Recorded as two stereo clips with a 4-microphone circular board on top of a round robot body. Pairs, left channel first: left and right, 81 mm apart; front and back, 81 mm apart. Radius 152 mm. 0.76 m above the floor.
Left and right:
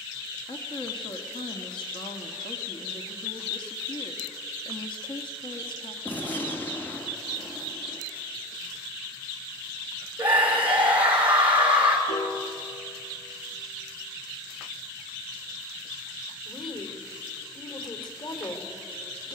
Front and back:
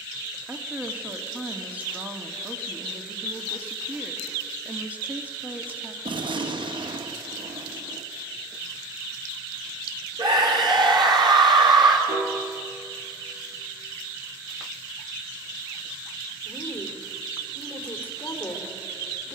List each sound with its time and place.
0.5 s a woman speaking: 110° left, 2.5 m
6.0 s a gunshot: 160° left, 1.6 m
10.2 s a scream: 160° right, 2.5 m
12.1 s a piano: 110° left, 1.9 m
16.4 s a woman speaking: 70° left, 3.5 m